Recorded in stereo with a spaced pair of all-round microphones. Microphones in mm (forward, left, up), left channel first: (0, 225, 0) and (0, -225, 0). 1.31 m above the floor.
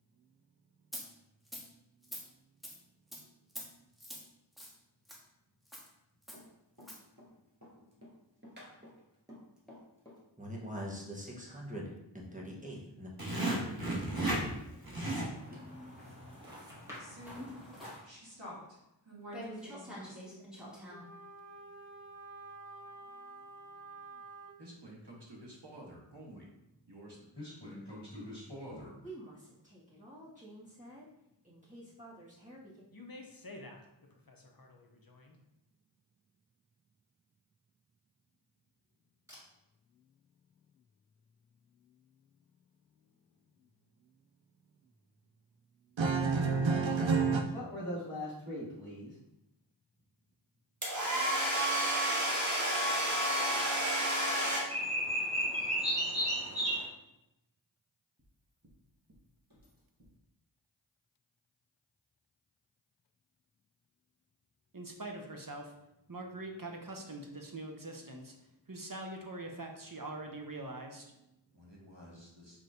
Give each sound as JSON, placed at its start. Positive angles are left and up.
{"t": 0.9, "sound": "a dropped coin", "side_deg": 0, "distance_m": 0.7}
{"t": 6.3, "sound": "running footsteps", "side_deg": -50, "distance_m": 2.0}
{"t": 10.4, "sound": "a man speaking", "side_deg": -15, "distance_m": 1.0}
{"t": 13.2, "sound": "a zipper", "side_deg": -50, "distance_m": 1.0}
{"t": 15.3, "sound": "footsteps", "side_deg": -20, "distance_m": 1.4}
{"t": 17.0, "sound": "a woman speaking", "side_deg": -75, "distance_m": 2.0}
{"t": 19.3, "sound": "a woman speaking", "side_deg": 0, "distance_m": 1.9}
{"t": 20.9, "sound": "a flute", "side_deg": -25, "distance_m": 1.4}
{"t": 24.6, "sound": "a man speaking", "side_deg": -60, "distance_m": 1.1}
{"t": 27.4, "sound": "a man speaking", "side_deg": 70, "distance_m": 1.4}
{"t": 29.0, "sound": "a woman speaking", "side_deg": -15, "distance_m": 1.4}
{"t": 32.9, "sound": "a man speaking", "side_deg": 50, "distance_m": 0.6}
{"t": 39.3, "sound": "a camera shutter", "side_deg": -5, "distance_m": 2.5}
{"t": 46.0, "sound": "a guitar", "side_deg": -85, "distance_m": 0.5}
{"t": 47.5, "sound": "a man speaking", "side_deg": -85, "distance_m": 2.5}
{"t": 50.8, "sound": "a hair dryer", "side_deg": -40, "distance_m": 1.0}
{"t": 54.7, "sound": "a bird", "side_deg": -60, "distance_m": 2.5}
{"t": 58.2, "sound": "footsteps", "side_deg": -35, "distance_m": 1.5}
{"t": 64.7, "sound": "a man speaking", "side_deg": -45, "distance_m": 0.7}
{"t": 71.5, "sound": "a man speaking", "side_deg": -70, "distance_m": 1.3}